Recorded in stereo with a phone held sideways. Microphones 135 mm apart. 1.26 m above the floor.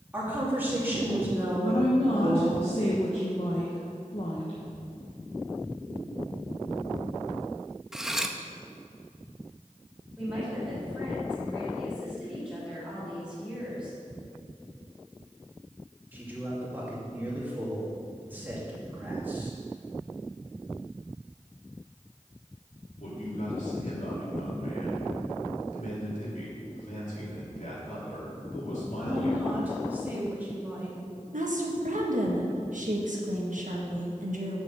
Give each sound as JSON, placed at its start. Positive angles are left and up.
{"t": 0.1, "sound": "a woman speaking", "side_deg": -15, "distance_m": 2.5}
{"t": 1.6, "sound": "a woman speaking", "side_deg": 45, "distance_m": 1.3}
{"t": 7.9, "sound": "cutlery clinking", "side_deg": -5, "distance_m": 0.5}
{"t": 10.2, "sound": "a woman speaking", "side_deg": -5, "distance_m": 3.0}
{"t": 16.1, "sound": "a man speaking", "side_deg": -15, "distance_m": 2.5}
{"t": 23.0, "sound": "a man speaking", "side_deg": 70, "distance_m": 3.0}
{"t": 28.9, "sound": "a woman speaking", "side_deg": -15, "distance_m": 2.5}
{"t": 31.3, "sound": "a woman speaking", "side_deg": -75, "distance_m": 1.5}